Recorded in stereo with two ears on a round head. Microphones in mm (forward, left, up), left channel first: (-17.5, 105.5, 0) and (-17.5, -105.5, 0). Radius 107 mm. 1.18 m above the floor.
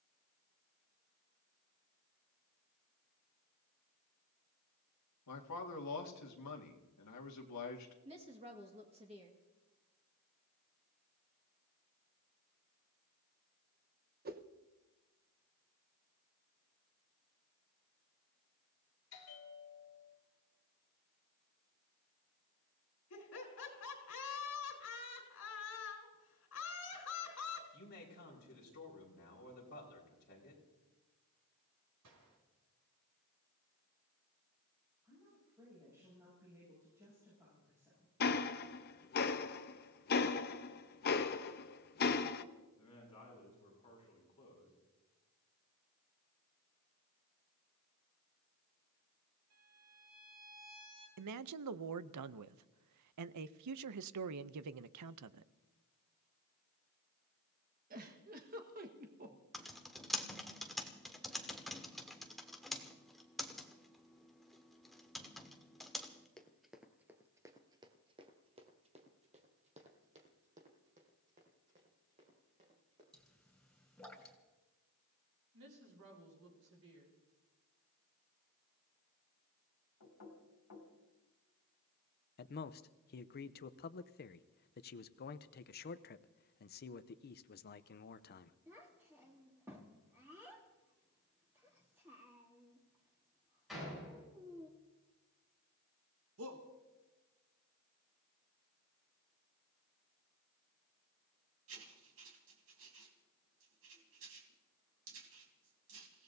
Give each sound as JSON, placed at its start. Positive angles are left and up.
{"t": 5.3, "sound": "a man speaking", "side_deg": 75, "distance_m": 1.8}
{"t": 8.1, "sound": "a woman speaking", "side_deg": -25, "distance_m": 1.8}
{"t": 14.2, "sound": "a whoosh", "side_deg": -40, "distance_m": 1.0}
{"t": 19.1, "sound": "a bell", "side_deg": 55, "distance_m": 3.5}
{"t": 23.1, "sound": "laughter", "side_deg": 60, "distance_m": 4.5}
{"t": 27.7, "sound": "a man speaking", "side_deg": 40, "distance_m": 5.0}
{"t": 32.0, "sound": "a gunshot", "side_deg": -80, "distance_m": 5.0}
{"t": 35.0, "sound": "a woman speaking", "side_deg": -10, "distance_m": 7.5}
{"t": 38.2, "sound": "ticking", "side_deg": 40, "distance_m": 0.7}
{"t": 42.8, "sound": "a man speaking", "side_deg": 25, "distance_m": 9.5}
{"t": 49.5, "sound": "a violin", "side_deg": -80, "distance_m": 5.0}
{"t": 51.2, "sound": "a man speaking", "side_deg": -80, "distance_m": 0.6}
{"t": 57.9, "sound": "a giggle", "side_deg": -40, "distance_m": 1.4}
{"t": 59.5, "sound": "typing on a keyboard", "side_deg": 0, "distance_m": 1.1}
{"t": 66.4, "sound": "running footsteps", "side_deg": 5, "distance_m": 1.2}
{"t": 73.1, "sound": "a pop", "side_deg": 5, "distance_m": 2.5}
{"t": 75.5, "sound": "a woman speaking", "side_deg": -75, "distance_m": 8.0}
{"t": 80.0, "sound": "knocking", "side_deg": 80, "distance_m": 3.0}
{"t": 82.4, "sound": "a man speaking", "side_deg": 45, "distance_m": 0.6}
{"t": 88.7, "sound": "a child speaking", "side_deg": -10, "distance_m": 1.5}
{"t": 93.7, "sound": "a door slam", "side_deg": 0, "distance_m": 7.5}
{"t": 96.4, "sound": "a shout", "side_deg": -60, "distance_m": 1.3}
{"t": 101.7, "sound": "writing", "side_deg": -65, "distance_m": 3.5}